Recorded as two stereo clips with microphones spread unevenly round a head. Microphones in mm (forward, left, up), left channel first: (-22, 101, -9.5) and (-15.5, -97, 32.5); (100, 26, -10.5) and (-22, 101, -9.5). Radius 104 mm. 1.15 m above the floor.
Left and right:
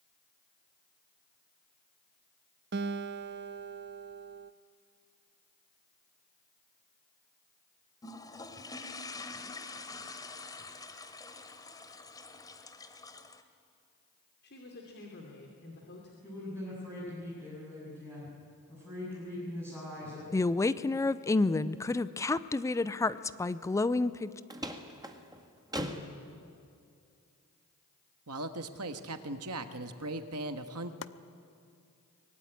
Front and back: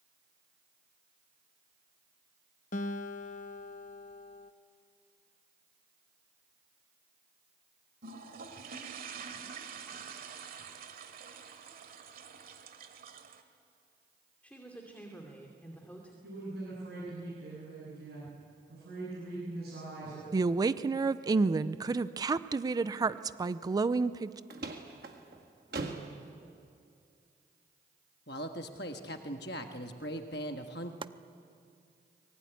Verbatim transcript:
She was a chambermaid in the hotel. He would have been afraid to meet David again, afraid to read in his eyes. The Awakener of England could have captivated hearts by glowing pictures. While at this place, Captain Jack and his brave band of hunt...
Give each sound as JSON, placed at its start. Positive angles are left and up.
{"t": 2.7, "sound": "a guitar", "azimuth_deg": -70, "distance_m": 0.6}
{"t": 8.0, "sound": "a toilet flushing", "azimuth_deg": 170, "distance_m": 1.6}
{"t": 14.4, "sound": "a woman speaking", "azimuth_deg": 50, "distance_m": 3.0}
{"t": 16.2, "sound": "a woman speaking", "azimuth_deg": 175, "distance_m": 8.5}
{"t": 20.3, "sound": "a woman speaking", "azimuth_deg": 115, "distance_m": 0.6}
{"t": 24.5, "sound": "a door slam", "azimuth_deg": -160, "distance_m": 1.7}
{"t": 28.3, "sound": "a man speaking", "azimuth_deg": -65, "distance_m": 1.4}
{"t": 31.0, "sound": "chopping", "azimuth_deg": 110, "distance_m": 0.7}